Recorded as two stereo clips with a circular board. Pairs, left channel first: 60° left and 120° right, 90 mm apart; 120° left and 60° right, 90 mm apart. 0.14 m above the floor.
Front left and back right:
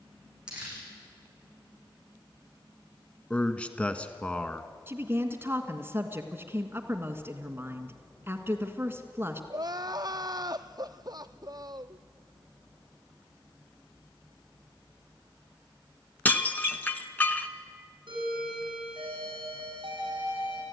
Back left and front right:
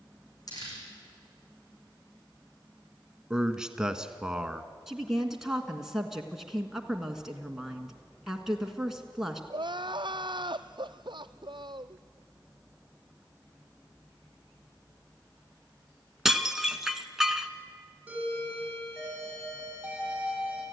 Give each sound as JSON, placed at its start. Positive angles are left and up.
{"t": 0.5, "sound": "crumpling", "azimuth_deg": 160, "distance_m": 7.0}
{"t": 3.3, "sound": "a man speaking", "azimuth_deg": 10, "distance_m": 1.1}
{"t": 4.9, "sound": "a woman speaking", "azimuth_deg": -140, "distance_m": 1.5}
{"t": 9.5, "sound": "crying", "azimuth_deg": -85, "distance_m": 0.8}
{"t": 16.2, "sound": "dishes clattering", "azimuth_deg": 20, "distance_m": 1.0}
{"t": 18.1, "sound": "a doorbell", "azimuth_deg": -140, "distance_m": 7.0}